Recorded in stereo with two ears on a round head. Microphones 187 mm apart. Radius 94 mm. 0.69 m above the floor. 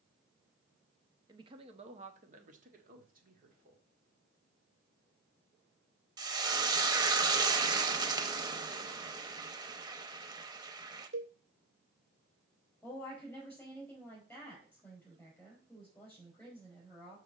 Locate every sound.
1.3 s a woman speaking: 20° right (ahead or behind), 0.7 m; by 3.8 s 45° right (ahead or behind), 2.0 m
6.2 s frying: 20° right (ahead or behind), 0.7 m
11.1 s a cowbell: 65° right (ahead or behind), 2 m
12.8 s a woman speaking: 10° left (ahead or behind), 4.5 m